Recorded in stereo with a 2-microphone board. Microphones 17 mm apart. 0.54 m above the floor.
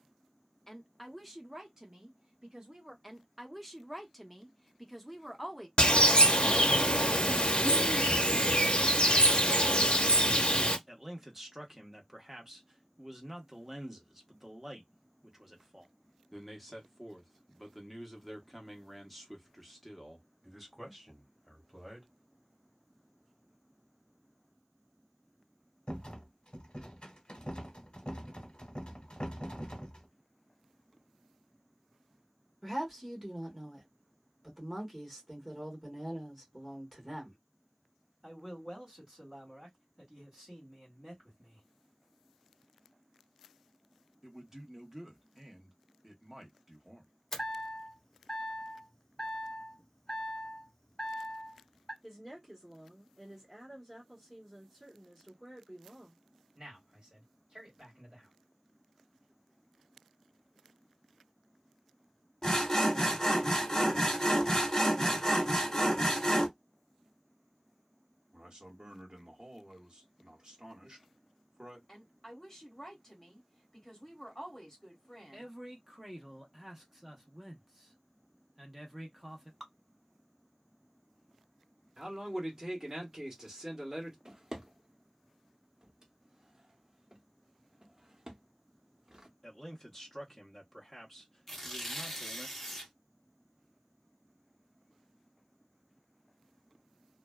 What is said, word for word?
And I wish you'd write to me because we were and I wish you'd write to me because we were always At length it struck him that perhaps it was not the lenses, but the light which was at fault. Then they set forth, but the news of their coming ran swifter still. This question, I replied. Perhaps you do not know it, but the monkeys think that all the bananas belong to them. I will well, said Sir Lamorak, that ye have seen me and met with me. It would do no good, and it might do harm. His neck is long, and his Adam's apple seems uncertain as to where it belongs. Now, I said, carry it back into the house. When I saw Bernard in the hall, I was not astonished, for I... And I wish you'd write to me, because we were always good friends. Every cradle asks us whence, and every coffin... How long would it take in that case to send a letter? At length it struck him that perhaps it was not the length.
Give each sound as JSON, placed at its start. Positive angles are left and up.
{"t": 0.7, "sound": "a woman speaking", "side_deg": 20, "distance_m": 0.7}
{"t": 3.0, "sound": "a woman speaking", "side_deg": -5, "distance_m": 0.6}
{"t": 5.8, "sound": "a bird", "side_deg": 65, "distance_m": 0.6}
{"t": 10.9, "sound": "a man speaking", "side_deg": -15, "distance_m": 0.8}
{"t": 16.3, "sound": "a man speaking", "side_deg": 5, "distance_m": 0.8}
{"t": 20.4, "sound": "a man speaking", "side_deg": -15, "distance_m": 1.3}
{"t": 25.9, "sound": "a rattle", "side_deg": 55, "distance_m": 1.0}
{"t": 32.6, "sound": "a woman speaking", "side_deg": -15, "distance_m": 1.3}
{"t": 38.2, "sound": "a man speaking", "side_deg": -40, "distance_m": 1.7}
{"t": 44.2, "sound": "a man speaking", "side_deg": -25, "distance_m": 0.8}
{"t": 47.3, "sound": "a chime", "side_deg": 25, "distance_m": 0.8}
{"t": 52.0, "sound": "a woman speaking", "side_deg": -15, "distance_m": 1.1}
{"t": 56.5, "sound": "a man speaking", "side_deg": -50, "distance_m": 1.7}
{"t": 62.4, "sound": "sawing", "side_deg": 25, "distance_m": 0.9}
{"t": 68.3, "sound": "a man speaking", "side_deg": -55, "distance_m": 1.2}
{"t": 71.9, "sound": "a woman speaking", "side_deg": 20, "distance_m": 1.1}
{"t": 75.3, "sound": "a man speaking", "side_deg": -15, "distance_m": 0.8}
{"t": 79.6, "sound": "dripping", "side_deg": -10, "distance_m": 1.1}
{"t": 82.0, "sound": "a man speaking", "side_deg": -30, "distance_m": 1.0}
{"t": 84.2, "sound": "a drawer", "side_deg": -35, "distance_m": 0.8}
{"t": 89.4, "sound": "a man speaking", "side_deg": -5, "distance_m": 0.7}
{"t": 91.5, "sound": "tearing paper", "side_deg": 5, "distance_m": 0.6}